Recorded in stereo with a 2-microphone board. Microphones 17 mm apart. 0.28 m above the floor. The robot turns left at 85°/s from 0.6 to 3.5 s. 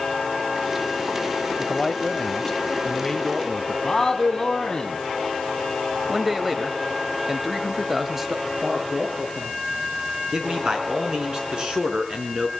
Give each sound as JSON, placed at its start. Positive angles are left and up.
{"t": 1.6, "sound": "a man speaking", "azimuth_deg": 160, "distance_m": 1.3}
{"t": 3.8, "sound": "a man speaking", "side_deg": 20, "distance_m": 2.5}
{"t": 6.1, "sound": "a man speaking", "side_deg": -20, "distance_m": 1.4}
{"t": 8.4, "sound": "a man speaking", "side_deg": -60, "distance_m": 8.0}
{"t": 10.3, "sound": "a man speaking", "side_deg": -50, "distance_m": 4.0}